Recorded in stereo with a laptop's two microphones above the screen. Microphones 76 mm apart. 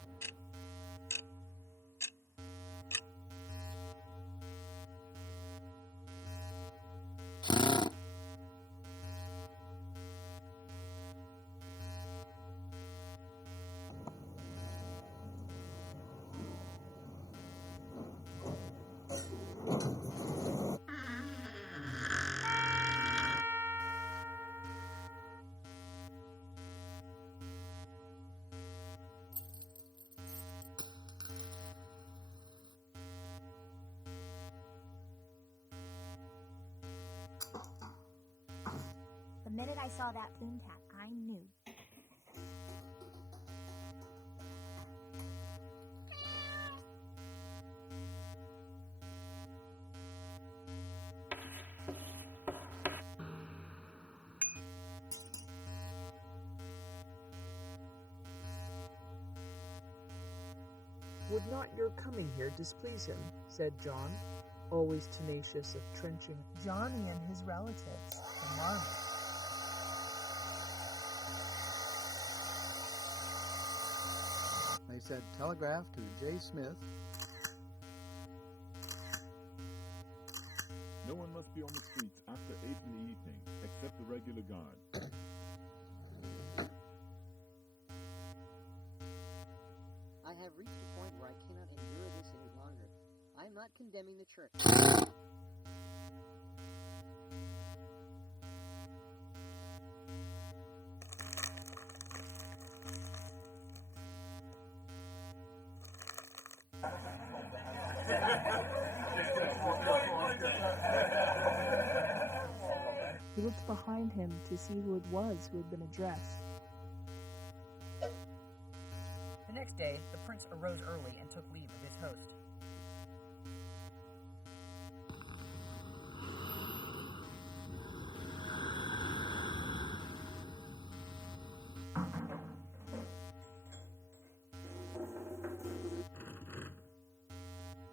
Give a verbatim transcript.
The minute I saw that plumed hat, I knew. Would not your coming here displease him? Said John, always tenacious of trenching Johnny and his relatives, the marmot. They said, telegraph to J. Smith. No one must be on the streets after eight in the evening, except the regular guard. I have reached a point where I cannot endure this any longer. I am not condemning the church. He looked behind him to see who it was who had been addressed. The next day, the prince arose early and took leave of his host.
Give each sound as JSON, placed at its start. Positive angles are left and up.
{"t": 0.2, "sound": "ticking", "side_deg": 35}
{"t": 7.4, "sound": "a drill", "side_deg": 70}
{"t": 13.9, "sound": "a sliding door", "side_deg": 50}
{"t": 20.9, "sound": "a squeak", "side_deg": 10}
{"t": 22.4, "sound": "a trumpet", "side_deg": -30}
{"t": 29.3, "sound": "keys jangling", "side_deg": -75}
{"t": 30.8, "sound": "a dropped coin", "side_deg": -65}
{"t": 37.4, "sound": "a thud", "side_deg": 50}
{"t": 39.5, "sound": "a woman speaking", "side_deg": 35}
{"t": 41.7, "sound": "footsteps", "side_deg": -10}
{"t": 46.1, "sound": "a cat meowing", "side_deg": -60}
{"t": 51.3, "sound": "writing", "side_deg": -20}
{"t": 53.2, "sound": "a bicycle bell", "side_deg": -15}
{"t": 55.1, "sound": "a clunk", "side_deg": -50}
{"t": 61.3, "sound": "a woman speaking", "side_deg": -50}
{"t": 66.5, "sound": "a woman speaking", "side_deg": 45}
{"t": 68.1, "sound": "a hair dryer", "side_deg": -65}
{"t": 74.9, "sound": "a man speaking", "side_deg": -60}
{"t": 77.1, "sound": "a camera shutter", "side_deg": -45}
{"t": 81.0, "sound": "a man speaking", "side_deg": 35}
{"t": 84.9, "sound": "a drawer", "side_deg": 65}
{"t": 90.2, "sound": "a man speaking", "side_deg": -65}
{"t": 94.6, "sound": "a drill", "side_deg": -70}
{"t": 101.0, "sound": "crumpling", "side_deg": 40}
{"t": 106.8, "sound": "laughter", "side_deg": 35}
{"t": 113.4, "sound": "a woman speaking", "side_deg": -45}
{"t": 118.0, "sound": "a cowbell", "side_deg": -5}
{"t": 119.5, "sound": "a man speaking", "side_deg": -30}
{"t": 125.1, "sound": "breathing", "side_deg": 90}
{"t": 131.9, "sound": "a running tap", "side_deg": -30}
{"t": 136.1, "sound": "a rattle", "side_deg": 30}